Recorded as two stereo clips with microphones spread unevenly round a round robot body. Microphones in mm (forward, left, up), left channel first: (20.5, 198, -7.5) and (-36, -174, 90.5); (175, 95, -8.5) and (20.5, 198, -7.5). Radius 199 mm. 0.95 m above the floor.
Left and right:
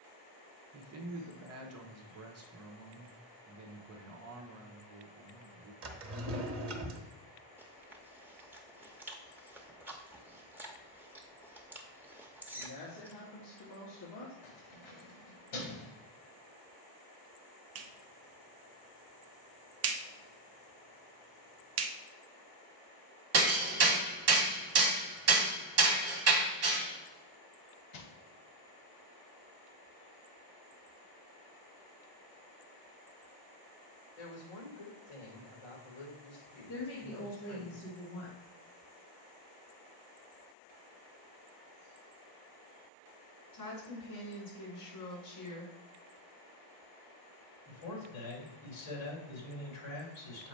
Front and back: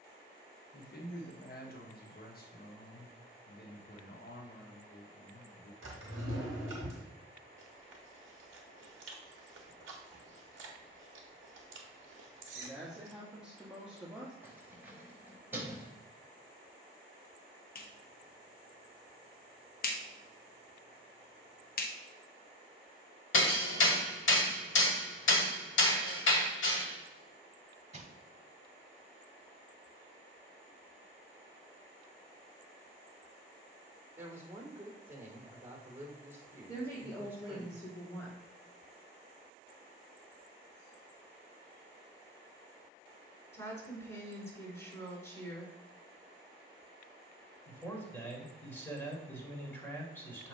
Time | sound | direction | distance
0.7 | a man speaking | 45° right | 1.2 m
5.8 | a drawer | 155° right | 0.9 m
7.6 | chewing | straight behind | 0.6 m
12.6 | a woman speaking | 60° left | 2.0 m
14.4 | keys jangling | 65° left | 3.5 m
17.8 | a clap | 40° right | 0.8 m
23.3 | hammering | 40° right | 1.8 m
27.9 | crushing | 95° left | 1.3 m
34.2 | a woman speaking | 70° left | 3 m
36.7 | a woman speaking | 40° left | 2.5 m
43.5 | a woman speaking | 45° left | 3.5 m
47.7 | a man speaking | 45° left | 3.5 m